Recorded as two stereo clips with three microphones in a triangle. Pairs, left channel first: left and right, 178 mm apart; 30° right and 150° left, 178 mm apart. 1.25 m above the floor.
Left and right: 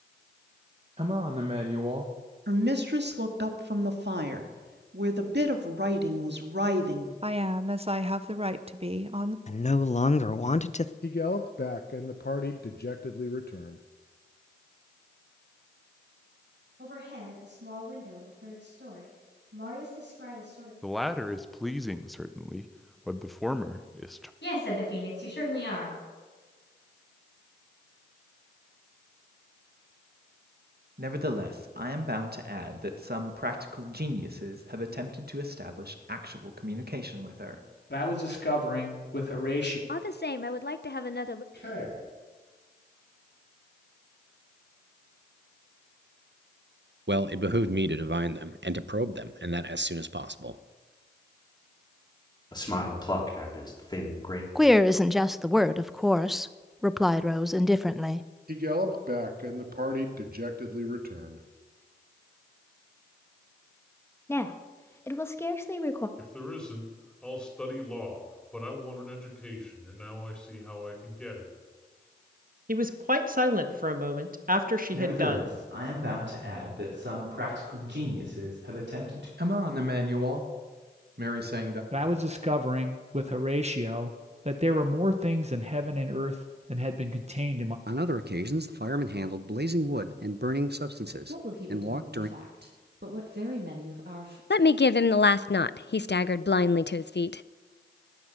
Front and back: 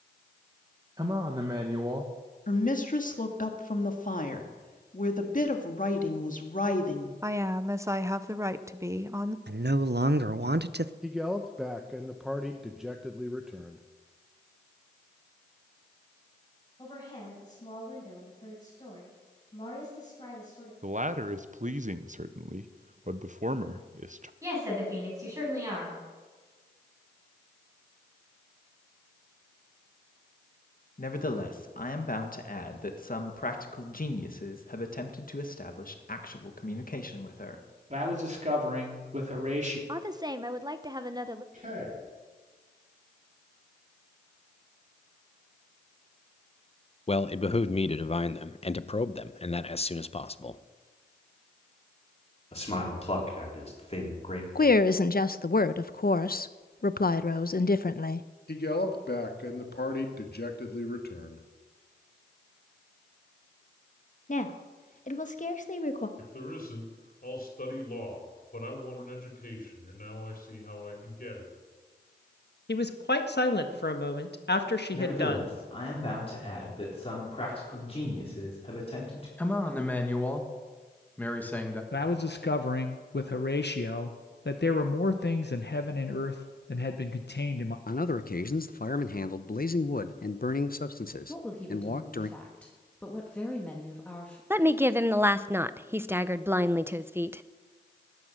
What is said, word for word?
Come on, Emmanuel. Her mistress looked up from the fire, where the bit of writing was writhing. I am as I have the right to be on the... I no longer wanted to... He galloped back, and the party dejectedly returned. Overhead, a small window in the third story, Marius described a sort of... The latter is pleasing, certainly, but the former is... Yes, said the Phoenix, you certainly are. Nevertheless, I am bound to add that some practical geniuses have attempted to establish actual communication with her. I was discovering with Horatio... All the same, I would like to have another... Okay. Well, it behooved me to divine them, and to probe them, and that as soon as possible. A smile plucked at his faded gray... Queer isn't just the word, of course, replied Rose indifferently. He galloped back, and the party dejectedly returned. Now, it will scarcely require... If there isn't, I'll study law, but I want an education, and now I see how I can get it. He was quite silent for a moment after she had done. I am bound to add that some practical geniuses have attempted to... Come on, Emmanuel, Mary sang that. I was discovering with Horatio that there were more things in heaven and earth than had been contained in my... On other occasions, the firemen handled blazing wood and burning substances, and walked during... Fact, but what very many of our... Let me give him the last knot. He staggered blindly to his feet.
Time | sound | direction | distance
1.0 | a man speaking | 145° right | 1.4 m
2.5 | a woman speaking | 75° right | 1.9 m
7.2 | a woman speaking | 140° right | 0.8 m
9.5 | a man speaking | 135° left | 0.6 m
11.0 | a man speaking | 60° left | 0.8 m
16.8 | a woman speaking | 95° right | 7 m
20.8 | a man speaking | straight behind | 0.8 m
24.4 | a woman speaking | 80° left | 8 m
31.0 | a man speaking | 65° right | 1.7 m
37.9 | a man speaking | 105° left | 3.5 m
39.9 | a woman speaking | 85° left | 1.0 m
41.5 | a man speaking | 105° left | 9.5 m
47.1 | a man speaking | 85° right | 0.6 m
52.5 | a man speaking | 25° left | 3.5 m
54.5 | a woman speaking | straight ahead | 0.6 m
58.5 | a man speaking | 55° right | 1.8 m
64.3 | a woman speaking | 15° left | 1.3 m
66.2 | a man speaking | 5° left | 3.5 m
72.7 | a woman speaking | 50° right | 1.4 m
74.9 | a man speaking | 85° right | 4 m
79.4 | a man speaking | 110° right | 1.8 m
81.9 | a man speaking | 40° right | 1.0 m
87.9 | a man speaking | 65° right | 0.9 m
91.3 | a woman speaking | 115° right | 1.6 m
94.5 | a woman speaking | 75° left | 0.5 m